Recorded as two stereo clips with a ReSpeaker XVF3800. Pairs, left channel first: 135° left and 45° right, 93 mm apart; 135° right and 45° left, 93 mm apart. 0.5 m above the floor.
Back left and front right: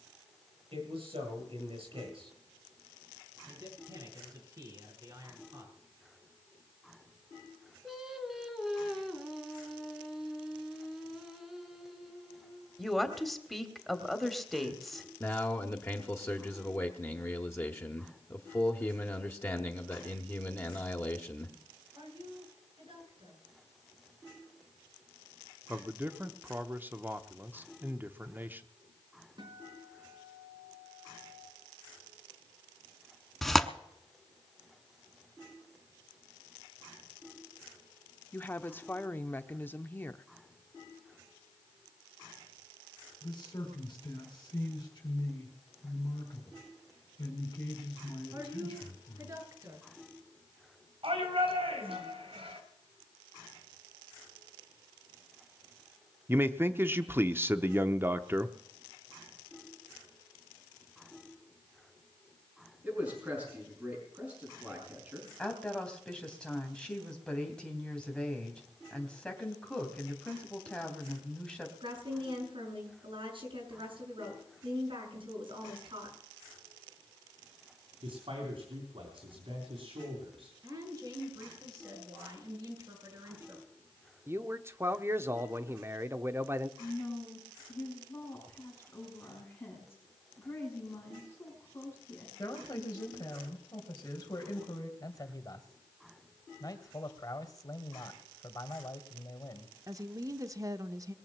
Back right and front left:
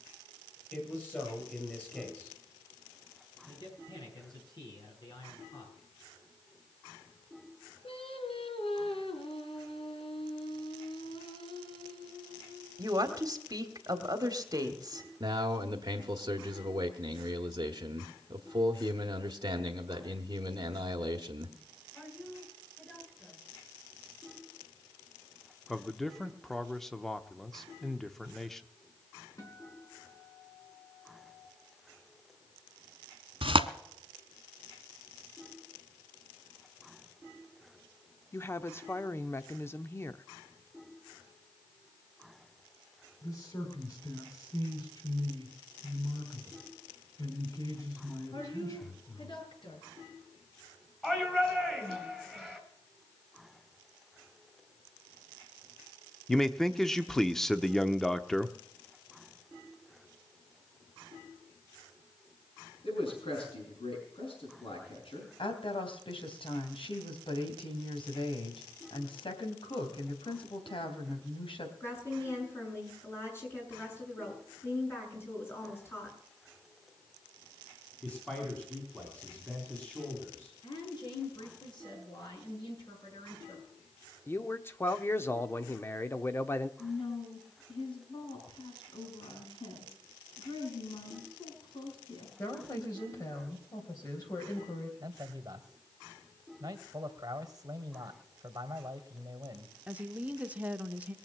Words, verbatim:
It was so in this case. You get Tinnick a bit of tea out of the iron pot. You ought to speak of other states. Now, in the painful surges of awakening realization, a full human understanding of that inhuman annihilation. Are you the doctor? Of the different progress of opulence in different nations. You have its firing mechanism here. This circumstance seems to me remarkable and engages my Are attention. Are you the doctor? Are you ready? You may think as you please, said the young doctor. It was Cresty, the great crested flycatcher. At that auspicious time, she was but eighteen years of age, and second cook in the principal tavern of Neuchatel. Grasping the end firmly, the lad shook out the rest of the rope, leaning back until it was almost taut. His fighter's reflexes bent his shoulders. And Jane briefly said why, and the interpreter interpreted. You were twelve years old when he married a widow by the... No, his law passed over our heads. Gravy money so close to it. There are places in town, officers, where inquiry... And said he thus, knights full of prowess, slay me not, for by my life you may win. As he leaned his head on his hand...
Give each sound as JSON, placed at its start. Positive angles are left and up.
{"t": 0.7, "sound": "a man speaking", "azimuth_deg": -60, "distance_m": 9.0}
{"t": 3.5, "sound": "a man speaking", "azimuth_deg": -100, "distance_m": 6.5}
{"t": 7.8, "sound": "singing", "azimuth_deg": -135, "distance_m": 2.0}
{"t": 12.8, "sound": "a woman speaking", "azimuth_deg": 50, "distance_m": 1.6}
{"t": 15.2, "sound": "a man speaking", "azimuth_deg": 75, "distance_m": 1.2}
{"t": 21.9, "sound": "a woman speaking", "azimuth_deg": -65, "distance_m": 8.0}
{"t": 25.7, "sound": "a man speaking", "azimuth_deg": -55, "distance_m": 0.8}
{"t": 29.4, "sound": "a guitar", "azimuth_deg": -80, "distance_m": 3.5}
{"t": 33.4, "sound": "tearing paper", "azimuth_deg": 50, "distance_m": 0.8}
{"t": 38.3, "sound": "a woman speaking", "azimuth_deg": -175, "distance_m": 0.8}
{"t": 43.2, "sound": "a man speaking", "azimuth_deg": -175, "distance_m": 4.5}
{"t": 48.3, "sound": "a woman speaking", "azimuth_deg": -105, "distance_m": 6.0}
{"t": 51.0, "sound": "a shout", "azimuth_deg": -55, "distance_m": 5.0}
{"t": 56.3, "sound": "a man speaking", "azimuth_deg": -55, "distance_m": 0.7}
{"t": 62.8, "sound": "a man speaking", "azimuth_deg": -120, "distance_m": 6.0}
{"t": 65.4, "sound": "a woman speaking", "azimuth_deg": -145, "distance_m": 3.0}
{"t": 71.8, "sound": "a woman speaking", "azimuth_deg": -75, "distance_m": 7.0}
{"t": 78.0, "sound": "a man speaking", "azimuth_deg": -60, "distance_m": 3.5}
{"t": 80.6, "sound": "a woman speaking", "azimuth_deg": -95, "distance_m": 8.0}
{"t": 84.3, "sound": "a man speaking", "azimuth_deg": -90, "distance_m": 0.8}
{"t": 86.8, "sound": "a woman speaking", "azimuth_deg": -160, "distance_m": 4.5}
{"t": 92.4, "sound": "a woman speaking", "azimuth_deg": -175, "distance_m": 3.0}
{"t": 95.0, "sound": "a man speaking", "azimuth_deg": 90, "distance_m": 1.9}
{"t": 99.9, "sound": "a woman speaking", "azimuth_deg": -20, "distance_m": 0.8}